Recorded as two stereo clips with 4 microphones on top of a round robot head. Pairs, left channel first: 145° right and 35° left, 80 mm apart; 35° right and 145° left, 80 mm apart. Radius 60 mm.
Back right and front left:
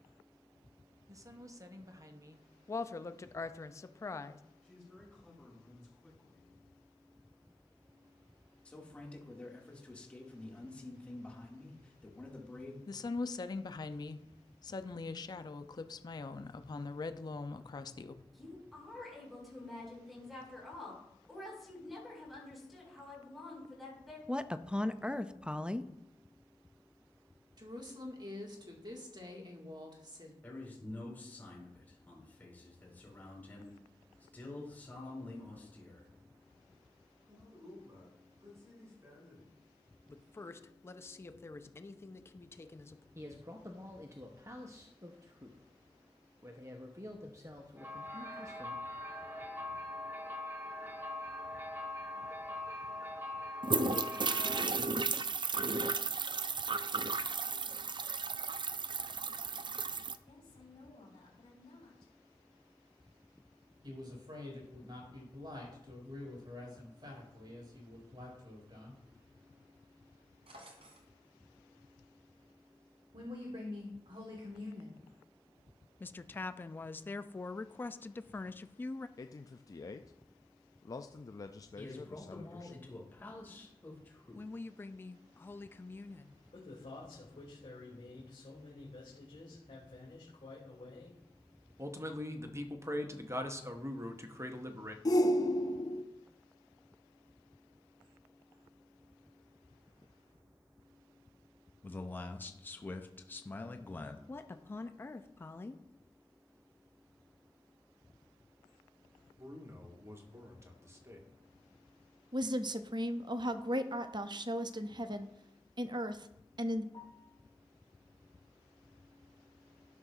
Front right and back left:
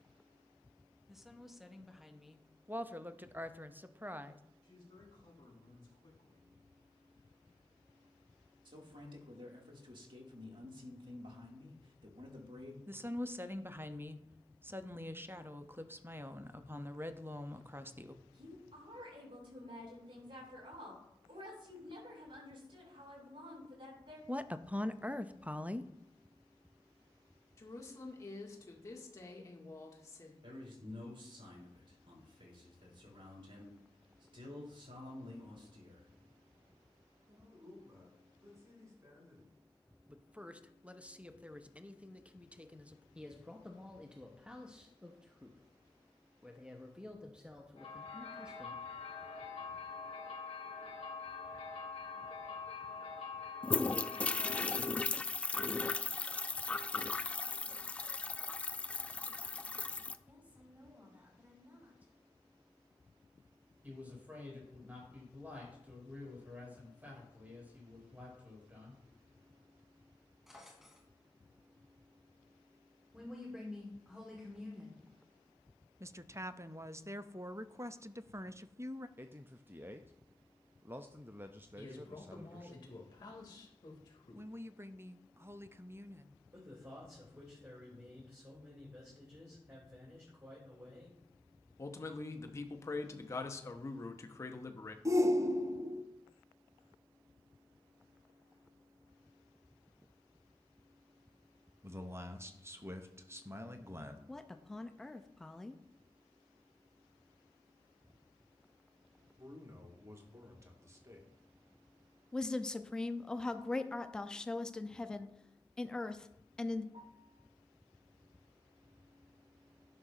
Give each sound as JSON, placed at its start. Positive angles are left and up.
{"t": 1.1, "sound": "a woman speaking", "azimuth_deg": 55, "distance_m": 1.2}
{"t": 2.7, "sound": "a woman speaking", "azimuth_deg": -165, "distance_m": 0.7}
{"t": 4.6, "sound": "a man speaking", "azimuth_deg": -60, "distance_m": 4.0}
{"t": 8.7, "sound": "a man speaking", "azimuth_deg": 145, "distance_m": 2.5}
{"t": 12.9, "sound": "a woman speaking", "azimuth_deg": -160, "distance_m": 0.8}
{"t": 18.3, "sound": "a woman speaking", "azimuth_deg": 125, "distance_m": 7.0}
{"t": 24.3, "sound": "a woman speaking", "azimuth_deg": 100, "distance_m": 0.6}
{"t": 27.6, "sound": "a woman speaking", "azimuth_deg": 10, "distance_m": 2.0}
{"t": 30.4, "sound": "a man speaking", "azimuth_deg": 150, "distance_m": 5.0}
{"t": 37.3, "sound": "a man speaking", "azimuth_deg": 90, "distance_m": 7.0}
{"t": 40.1, "sound": "a man speaking", "azimuth_deg": -160, "distance_m": 0.9}
{"t": 43.1, "sound": "a man speaking", "azimuth_deg": 70, "distance_m": 1.1}
{"t": 47.8, "sound": "a bell", "azimuth_deg": -25, "distance_m": 2.0}
{"t": 53.6, "sound": "a toilet flushing", "azimuth_deg": 35, "distance_m": 0.5}
{"t": 60.3, "sound": "a woman speaking", "azimuth_deg": -150, "distance_m": 5.0}
{"t": 63.8, "sound": "a man speaking", "azimuth_deg": 70, "distance_m": 6.0}
{"t": 70.5, "sound": "a drawer", "azimuth_deg": 55, "distance_m": 1.6}
{"t": 73.1, "sound": "a woman speaking", "azimuth_deg": 60, "distance_m": 1.8}
{"t": 76.0, "sound": "a woman speaking", "azimuth_deg": 170, "distance_m": 0.6}
{"t": 79.2, "sound": "a man speaking", "azimuth_deg": -165, "distance_m": 0.5}
{"t": 81.8, "sound": "a man speaking", "azimuth_deg": -75, "distance_m": 3.0}
{"t": 84.3, "sound": "a woman speaking", "azimuth_deg": 175, "distance_m": 0.7}
{"t": 86.5, "sound": "a man speaking", "azimuth_deg": -155, "distance_m": 3.0}
{"t": 91.8, "sound": "a man speaking", "azimuth_deg": 0, "distance_m": 1.2}
{"t": 95.0, "sound": "a shout", "azimuth_deg": -175, "distance_m": 1.2}
{"t": 101.8, "sound": "a man speaking", "azimuth_deg": 170, "distance_m": 0.8}
{"t": 104.3, "sound": "a woman speaking", "azimuth_deg": -120, "distance_m": 0.7}
{"t": 109.4, "sound": "a man speaking", "azimuth_deg": 90, "distance_m": 2.0}
{"t": 112.3, "sound": "a woman speaking", "azimuth_deg": 40, "distance_m": 0.7}
{"t": 116.9, "sound": "a piano", "azimuth_deg": 165, "distance_m": 4.0}